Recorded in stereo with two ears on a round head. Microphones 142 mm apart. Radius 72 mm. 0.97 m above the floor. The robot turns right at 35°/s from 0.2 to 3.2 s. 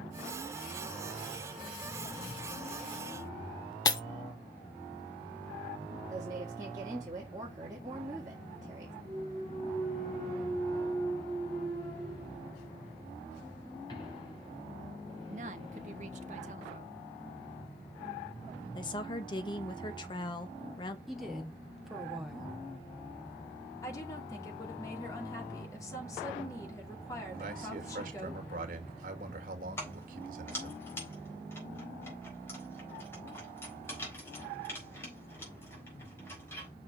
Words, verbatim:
Those natives can't get into it, or hurt it, or move it, Terry. None could be reached by telephone. They saw her digging with her trowel round. He did, for a while. I do not think it would have made her unhappy if some sudden need had required that Crump should go. I see a fresh drummer brought in. I wonder how long it will keep his innocent.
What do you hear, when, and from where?
3.9 s breaking glass: 25° left (ahead or behind), 0.9 m
6.1 s a woman speaking: 25° right (ahead or behind), 1.8 m
9.0 s a clunk: 30° left (ahead or behind), 3.5 m
15.3 s a woman speaking: 50° right (ahead or behind), 1.3 m
18.8 s a woman speaking: 30° left (ahead or behind), 1.1 m
21.1 s a woman speaking: centre (ahead or behind), 2.5 m
23.8 s a woman speaking: 20° left (ahead or behind), 3 m
27.3 s a man speaking: 65° right (ahead or behind), 1.9 m
29.8 s keys jangling: 15° left (ahead or behind), 4 m